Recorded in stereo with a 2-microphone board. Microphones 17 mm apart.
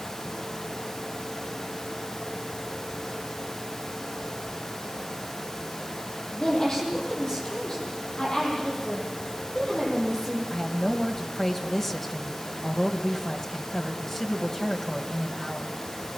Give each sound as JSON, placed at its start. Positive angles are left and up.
{"t": 6.3, "sound": "a woman speaking", "side_deg": 35, "distance_m": 9.5}
{"t": 10.5, "sound": "a woman speaking", "side_deg": 30, "distance_m": 1.5}